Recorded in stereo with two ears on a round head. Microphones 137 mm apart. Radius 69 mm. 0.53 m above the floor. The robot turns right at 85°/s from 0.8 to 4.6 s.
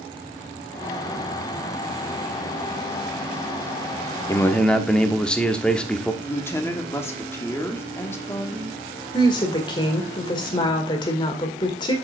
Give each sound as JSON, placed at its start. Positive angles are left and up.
{"t": 4.3, "sound": "a man speaking", "side_deg": 20, "distance_m": 1.1}
{"t": 6.2, "sound": "a woman speaking", "side_deg": 15, "distance_m": 1.3}
{"t": 9.1, "sound": "a woman speaking", "side_deg": 30, "distance_m": 2.0}